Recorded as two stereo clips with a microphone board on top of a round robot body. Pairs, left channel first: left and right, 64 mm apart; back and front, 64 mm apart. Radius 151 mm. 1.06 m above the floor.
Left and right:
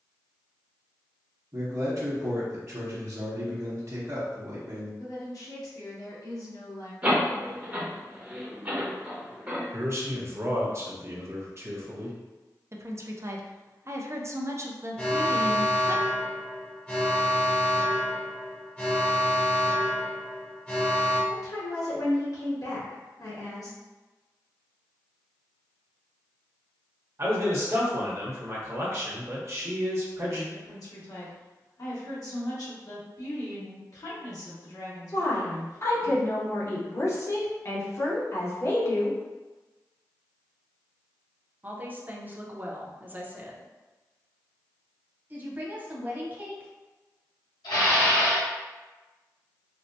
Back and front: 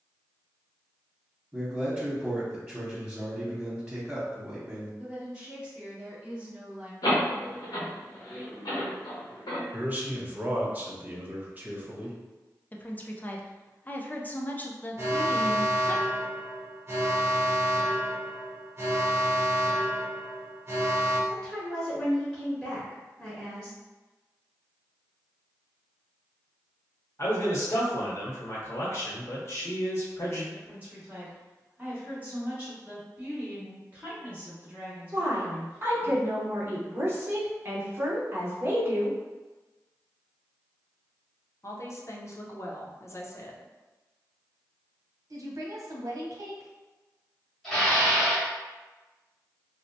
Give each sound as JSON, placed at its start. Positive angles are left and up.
{"t": 1.5, "sound": "a man speaking", "azimuth_deg": -60, "distance_m": 1.4}
{"t": 5.0, "sound": "a woman speaking", "azimuth_deg": 70, "distance_m": 1.6}
{"t": 7.0, "sound": "a door slam", "azimuth_deg": -155, "distance_m": 0.8}
{"t": 9.7, "sound": "a man speaking", "azimuth_deg": -55, "distance_m": 1.1}
{"t": 12.7, "sound": "a woman speaking", "azimuth_deg": -125, "distance_m": 0.6}
{"t": 15.0, "sound": "an alarm", "azimuth_deg": 25, "distance_m": 1.2}
{"t": 21.3, "sound": "a woman speaking", "azimuth_deg": 90, "distance_m": 1.5}
{"t": 27.2, "sound": "a man speaking", "azimuth_deg": -135, "distance_m": 1.2}
{"t": 30.5, "sound": "a woman speaking", "azimuth_deg": 65, "distance_m": 1.6}
{"t": 35.1, "sound": "a woman speaking", "azimuth_deg": 50, "distance_m": 1.2}
{"t": 41.6, "sound": "a woman speaking", "azimuth_deg": -150, "distance_m": 0.8}
{"t": 45.3, "sound": "a woman speaking", "azimuth_deg": -30, "distance_m": 0.9}
{"t": 47.6, "sound": "dishes clattering", "azimuth_deg": 95, "distance_m": 1.4}